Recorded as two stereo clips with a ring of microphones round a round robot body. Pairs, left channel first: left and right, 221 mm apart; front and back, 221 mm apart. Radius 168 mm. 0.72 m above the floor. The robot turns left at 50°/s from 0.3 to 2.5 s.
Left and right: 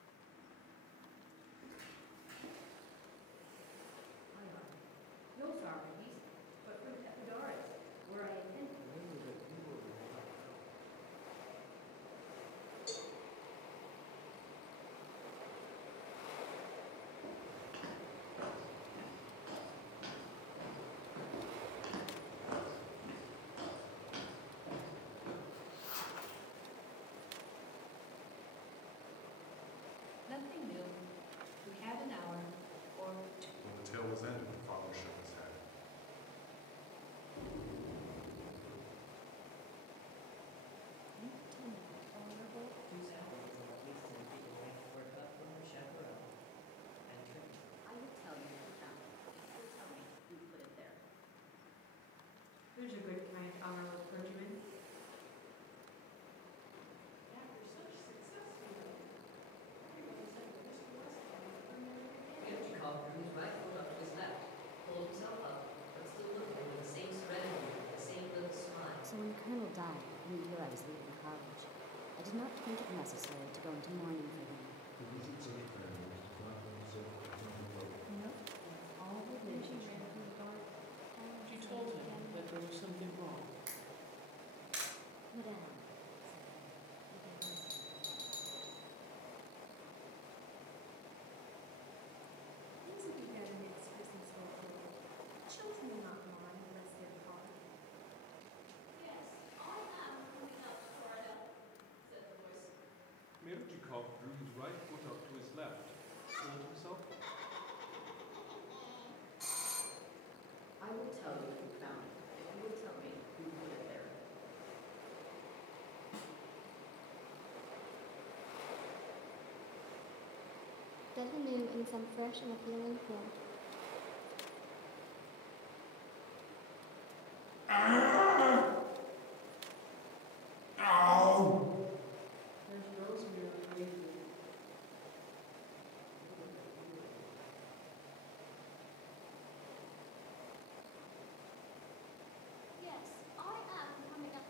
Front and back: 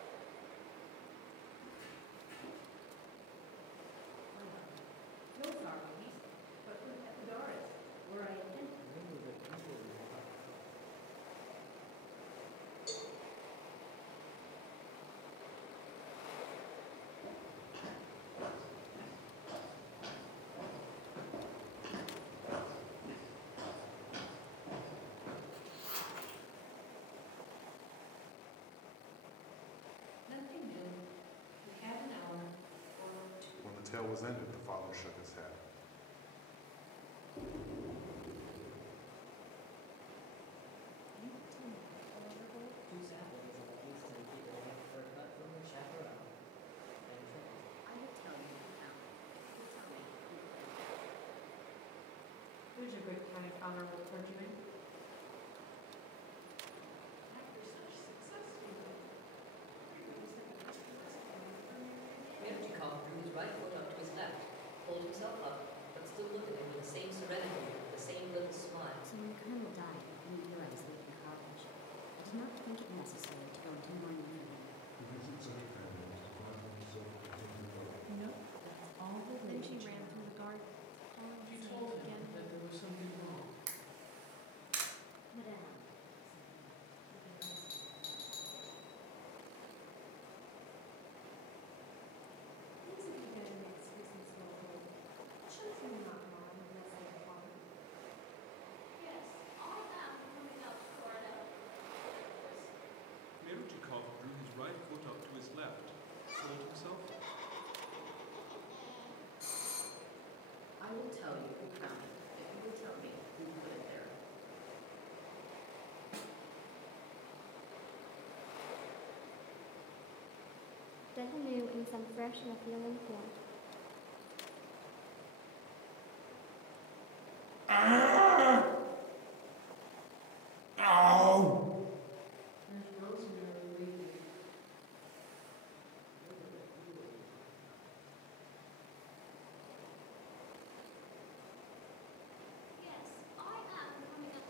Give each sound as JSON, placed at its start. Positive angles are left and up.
{"t": 1.6, "sound": "footsteps", "azimuth_deg": -40, "distance_m": 2.0}
{"t": 4.3, "sound": "a man speaking", "azimuth_deg": -130, "distance_m": 1.7}
{"t": 8.8, "sound": "a man speaking", "azimuth_deg": -145, "distance_m": 0.9}
{"t": 12.9, "sound": "a cowbell", "azimuth_deg": 50, "distance_m": 4.0}
{"t": 17.2, "sound": "footsteps", "azimuth_deg": -70, "distance_m": 4.0}
{"t": 21.3, "sound": "footsteps", "azimuth_deg": -110, "distance_m": 1.5}
{"t": 25.5, "sound": "a zipper", "azimuth_deg": 110, "distance_m": 4.0}
{"t": 30.3, "sound": "a woman speaking", "azimuth_deg": -5, "distance_m": 3.5}
{"t": 33.6, "sound": "a man speaking", "azimuth_deg": 75, "distance_m": 1.7}
{"t": 37.4, "sound": "a splash", "azimuth_deg": 90, "distance_m": 4.0}
{"t": 41.2, "sound": "a woman speaking", "azimuth_deg": -55, "distance_m": 0.8}
{"t": 42.9, "sound": "a man speaking", "azimuth_deg": 65, "distance_m": 1.4}
{"t": 47.9, "sound": "a woman speaking", "azimuth_deg": -175, "distance_m": 1.4}
{"t": 52.8, "sound": "a woman speaking", "azimuth_deg": 75, "distance_m": 1.7}
{"t": 57.2, "sound": "a woman speaking", "azimuth_deg": 160, "distance_m": 3.5}
{"t": 62.4, "sound": "a man speaking", "azimuth_deg": 120, "distance_m": 3.5}
{"t": 69.0, "sound": "a woman speaking", "azimuth_deg": -15, "distance_m": 0.9}
{"t": 75.0, "sound": "a man speaking", "azimuth_deg": 35, "distance_m": 2.0}
{"t": 78.1, "sound": "a woman speaking", "azimuth_deg": -170, "distance_m": 0.9}
{"t": 79.5, "sound": "a woman speaking", "azimuth_deg": -155, "distance_m": 0.8}
{"t": 81.5, "sound": "a woman speaking", "azimuth_deg": -35, "distance_m": 1.7}
{"t": 83.7, "sound": "a camera shutter", "azimuth_deg": -145, "distance_m": 0.8}
{"t": 85.3, "sound": "a woman speaking", "azimuth_deg": -40, "distance_m": 1.0}
{"t": 87.4, "sound": "a bell", "azimuth_deg": -40, "distance_m": 2.5}
{"t": 92.8, "sound": "a woman speaking", "azimuth_deg": -60, "distance_m": 1.8}
{"t": 98.9, "sound": "a woman speaking", "azimuth_deg": -125, "distance_m": 4.5}
{"t": 103.4, "sound": "a man speaking", "azimuth_deg": -175, "distance_m": 1.1}
{"t": 106.1, "sound": "laughter", "azimuth_deg": 55, "distance_m": 2.5}
{"t": 109.4, "sound": "a doorbell", "azimuth_deg": 0, "distance_m": 3.0}
{"t": 110.8, "sound": "a woman speaking", "azimuth_deg": 180, "distance_m": 3.0}
{"t": 116.1, "sound": "a snare drum", "azimuth_deg": 135, "distance_m": 1.2}
{"t": 121.2, "sound": "a woman speaking", "azimuth_deg": -65, "distance_m": 0.7}
{"t": 127.7, "sound": "a shout", "azimuth_deg": 135, "distance_m": 1.1}
{"t": 132.7, "sound": "a woman speaking", "azimuth_deg": -45, "distance_m": 3.0}
{"t": 136.1, "sound": "a man speaking", "azimuth_deg": -100, "distance_m": 2.0}
{"t": 142.8, "sound": "a woman speaking", "azimuth_deg": 15, "distance_m": 1.9}